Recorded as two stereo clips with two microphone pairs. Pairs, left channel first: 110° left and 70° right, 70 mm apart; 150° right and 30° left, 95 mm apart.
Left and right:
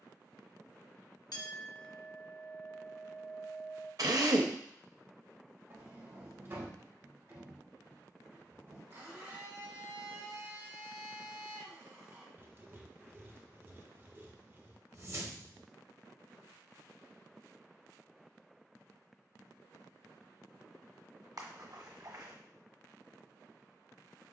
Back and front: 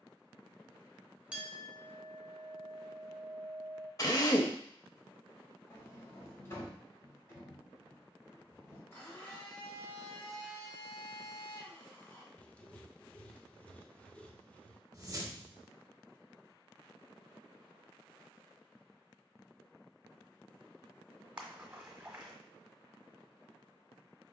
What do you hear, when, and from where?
1.3 s a clink: 105° left, 0.8 m
4.0 s a drill: 100° right, 0.6 m
5.7 s a sliding door: 105° right, 1.6 m
8.9 s a blender: 100° right, 1.6 m
12.4 s writing: 80° right, 0.5 m
14.9 s a whoosh: 20° right, 0.5 m
21.4 s a splash: 40° right, 1.1 m